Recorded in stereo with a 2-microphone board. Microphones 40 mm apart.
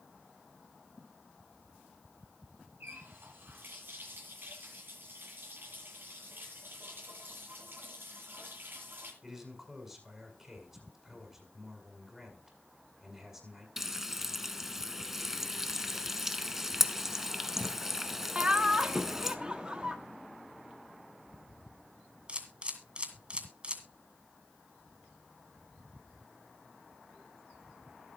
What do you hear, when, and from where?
2.8 s a running tap: 55° right (ahead or behind), 9.5 m
9.2 s a man speaking: 10° right (ahead or behind), 6.5 m
13.8 s frying: 10° right (ahead or behind), 0.9 m
18.4 s laughter: 25° right (ahead or behind), 0.7 m
22.3 s a camera shutter: 30° right (ahead or behind), 2 m